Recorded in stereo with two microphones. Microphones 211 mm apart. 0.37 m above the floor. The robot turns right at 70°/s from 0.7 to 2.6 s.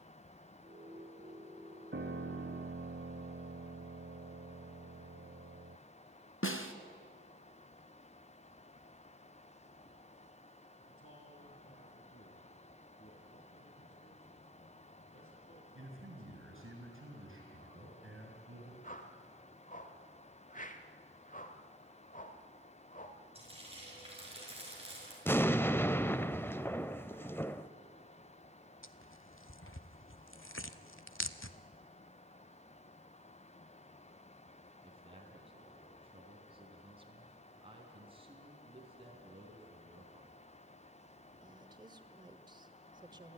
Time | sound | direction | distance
1.9 | a piano | 120° right | 0.7 m
6.4 | a snare drum | 75° left (ahead or behind) | 1.3 m
10.9 | a man speaking | 80° left | 7 m
15.8 | a man speaking | 75° right (ahead or behind) | 6.5 m
18.8 | a whoosh | 40° left (ahead or behind) | 1.3 m
23.4 | frying | 25° right (ahead or behind) | 7 m
25.2 | an explosion | 10° left (ahead or behind) | 0.6 m
28.8 | tearing paper | 75° left (ahead or behind) | 0.8 m
34.8 | a man speaking | 25° right (ahead or behind) | 4 m
41.4 | a woman speaking | 20° right (ahead or behind) | 1.3 m